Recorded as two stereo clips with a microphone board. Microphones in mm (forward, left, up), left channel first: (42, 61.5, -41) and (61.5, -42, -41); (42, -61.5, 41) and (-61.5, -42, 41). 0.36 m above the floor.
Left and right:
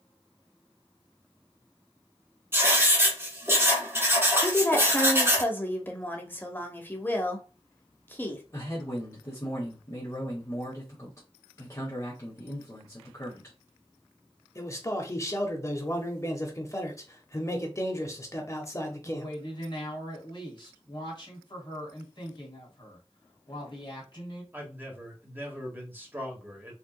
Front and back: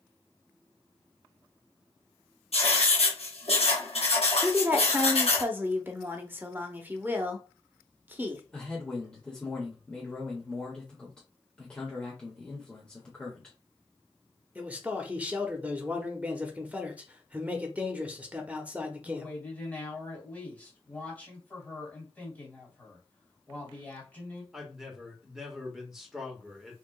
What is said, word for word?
Maybe that tiny puzzle you've been wanting so long, if you will. Keith. A headwind this morning made rowing more difficult by counteracting the influence of the current. It was thought he sheltered those wandering bands of Confederates who make it dangerous to step outside the camp. Waited an hour at least, watching for her and thinking of her, while the afternoon... I've never, never been stronger at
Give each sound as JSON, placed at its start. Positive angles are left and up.
{"t": 2.5, "sound": "writing", "azimuth_deg": -10, "distance_m": 1.7}
{"t": 4.4, "sound": "a woman speaking", "azimuth_deg": 130, "distance_m": 0.8}
{"t": 8.5, "sound": "a man speaking", "azimuth_deg": 65, "distance_m": 1.3}
{"t": 14.6, "sound": "a man speaking", "azimuth_deg": 105, "distance_m": 1.0}
{"t": 19.1, "sound": "a woman speaking", "azimuth_deg": 65, "distance_m": 2.0}
{"t": 24.5, "sound": "a man speaking", "azimuth_deg": -105, "distance_m": 1.2}